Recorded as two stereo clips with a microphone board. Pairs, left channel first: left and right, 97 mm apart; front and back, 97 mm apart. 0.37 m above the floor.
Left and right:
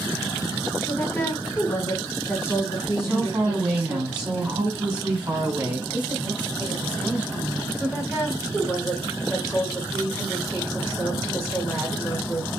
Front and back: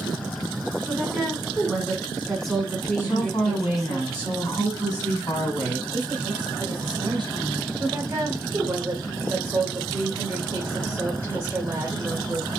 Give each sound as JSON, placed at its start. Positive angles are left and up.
{"t": 0.9, "sound": "a woman speaking", "azimuth_deg": 80, "distance_m": 1.5}
{"t": 3.0, "sound": "a woman speaking", "azimuth_deg": -45, "distance_m": 2.5}
{"t": 5.9, "sound": "a woman speaking", "azimuth_deg": -160, "distance_m": 1.3}
{"t": 7.8, "sound": "a woman speaking", "azimuth_deg": -165, "distance_m": 1.3}